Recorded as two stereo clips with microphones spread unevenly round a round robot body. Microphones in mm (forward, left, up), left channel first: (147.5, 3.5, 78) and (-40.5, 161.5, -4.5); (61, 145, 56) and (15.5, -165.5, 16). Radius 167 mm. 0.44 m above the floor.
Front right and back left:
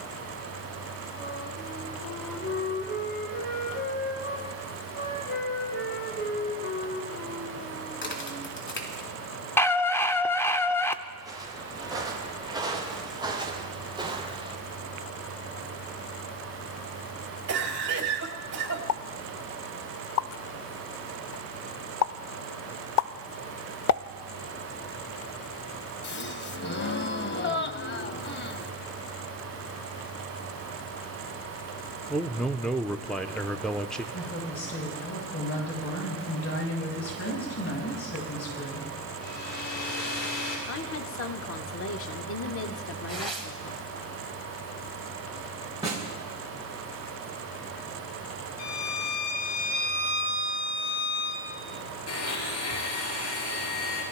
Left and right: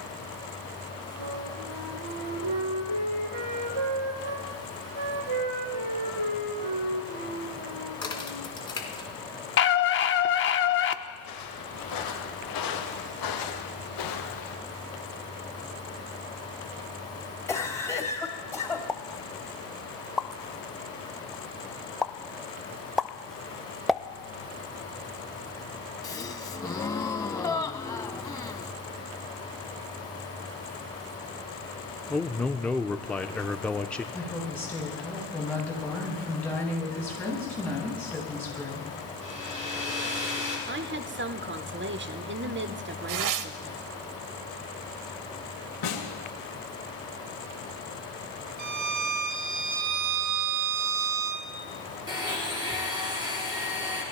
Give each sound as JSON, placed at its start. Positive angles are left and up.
{"t": 1.2, "sound": "a flute", "azimuth_deg": -100, "distance_m": 4.0}
{"t": 8.0, "sound": "a crack", "azimuth_deg": 5, "distance_m": 4.0}
{"t": 9.6, "sound": "a scream", "azimuth_deg": 70, "distance_m": 1.0}
{"t": 11.2, "sound": "footsteps", "azimuth_deg": 65, "distance_m": 6.0}
{"t": 17.5, "sound": "a cough", "azimuth_deg": 165, "distance_m": 3.0}
{"t": 18.9, "sound": "a pop", "azimuth_deg": -10, "distance_m": 0.6}
{"t": 26.0, "sound": "a gasp", "azimuth_deg": 5, "distance_m": 0.8}
{"t": 32.1, "sound": "a man speaking", "azimuth_deg": 180, "distance_m": 0.7}
{"t": 34.1, "sound": "a woman speaking", "azimuth_deg": -5, "distance_m": 8.0}
{"t": 39.2, "sound": "a hair dryer", "azimuth_deg": -30, "distance_m": 6.0}
{"t": 40.7, "sound": "a woman speaking", "azimuth_deg": -80, "distance_m": 1.1}
{"t": 43.1, "sound": "tearing paper", "azimuth_deg": -130, "distance_m": 0.7}
{"t": 45.8, "sound": "a snare drum", "azimuth_deg": 70, "distance_m": 7.5}
{"t": 48.6, "sound": "a violin", "azimuth_deg": -85, "distance_m": 1.3}
{"t": 52.1, "sound": "a blender", "azimuth_deg": -20, "distance_m": 5.0}